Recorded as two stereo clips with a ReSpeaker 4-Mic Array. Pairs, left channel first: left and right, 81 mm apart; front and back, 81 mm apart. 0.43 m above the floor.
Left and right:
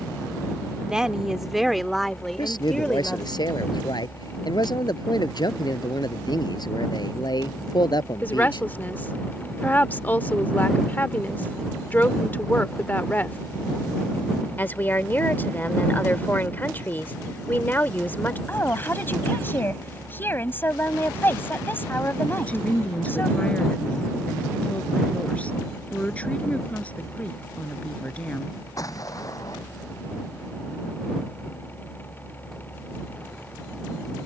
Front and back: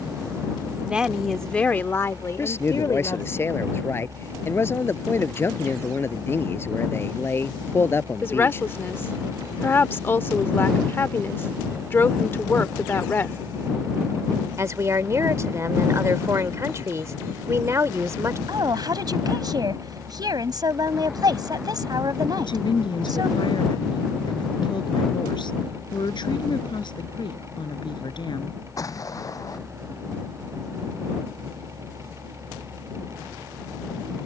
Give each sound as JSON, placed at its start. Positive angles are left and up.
{"t": 0.8, "sound": "a woman speaking", "azimuth_deg": -150}
{"t": 2.4, "sound": "a man speaking", "azimuth_deg": 60}
{"t": 8.2, "sound": "a woman speaking", "azimuth_deg": 40}
{"t": 14.6, "sound": "a woman speaking", "azimuth_deg": 145}
{"t": 18.5, "sound": "a woman speaking", "azimuth_deg": 150}
{"t": 22.4, "sound": "a woman speaking", "azimuth_deg": 15}
{"t": 28.8, "sound": "an explosion", "azimuth_deg": 45}